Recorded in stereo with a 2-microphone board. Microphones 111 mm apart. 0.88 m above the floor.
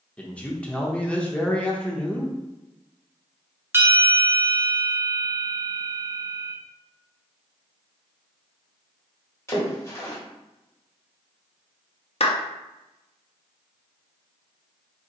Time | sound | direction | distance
0.2 | a man speaking | 10° left (ahead or behind) | 0.7 m
3.7 | a bell | 20° right (ahead or behind) | 0.7 m
9.5 | a splash | 25° left (ahead or behind) | 1.9 m
12.2 | a clap | 65° left (ahead or behind) | 0.7 m